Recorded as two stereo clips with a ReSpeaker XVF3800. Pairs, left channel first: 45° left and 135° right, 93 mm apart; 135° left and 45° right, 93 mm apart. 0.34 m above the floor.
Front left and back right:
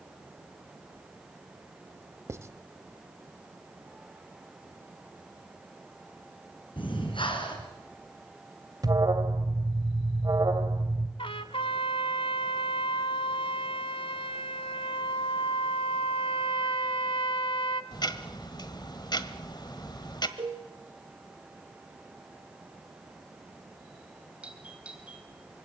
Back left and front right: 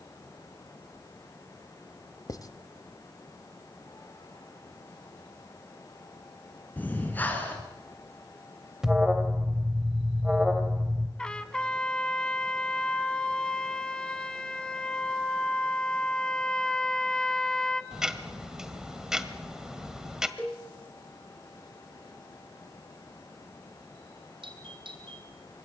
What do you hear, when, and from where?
2.3 s writing: 175° left, 1.1 m
6.8 s breathing: 65° left, 4.5 m
8.8 s an alarm: 130° right, 2 m
11.2 s a trumpet: 55° left, 1.1 m
17.9 s ticking: 40° left, 1.4 m
20.4 s a cowbell: 155° right, 7.5 m
24.4 s a doorbell: 60° right, 5 m